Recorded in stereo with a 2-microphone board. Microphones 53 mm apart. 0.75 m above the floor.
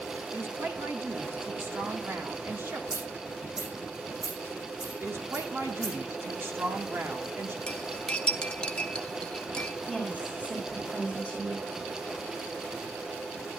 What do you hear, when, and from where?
0.3 s a woman speaking: 45° right (ahead or behind), 1.8 m
2.9 s a dropped coin: 20° right (ahead or behind), 10 m
5.0 s a woman speaking: 55° right (ahead or behind), 1.7 m
7.7 s cutlery clinking: 20° left (ahead or behind), 0.7 m
9.9 s a woman speaking: 20° right (ahead or behind), 4 m